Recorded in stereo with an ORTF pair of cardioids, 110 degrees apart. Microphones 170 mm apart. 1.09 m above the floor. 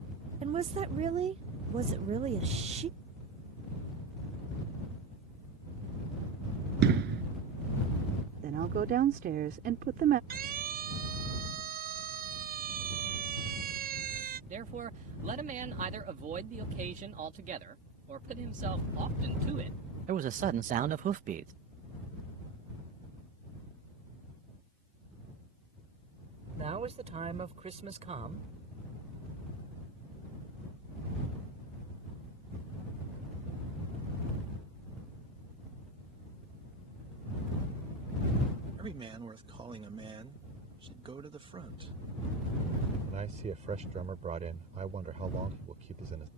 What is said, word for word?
And was that really, was it really a sheep? Then I'll go downstairs and put them out. Therefore, let a man either avoid the occasion altogether, or put himself often to it. There was a sudden sound of hoofbeats. Now is the time of Christmas come. Every man worth calling a man should go to the front. When I see a fresh drummer brought in, I wonder how long he will keep us in his...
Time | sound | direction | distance
0.4 | a woman speaking | 35° right | ?
6.8 | an explosion | 70° right | ?
8.4 | a woman speaking | 60° right | ?
10.3 | a siren | 55° right | ?
14.5 | a man speaking | 45° right | ?
20.1 | a man speaking | 45° right | ?
26.6 | a man speaking | 35° right | ?
38.8 | a man speaking | 30° right | ?
43.1 | a man speaking | 40° right | ?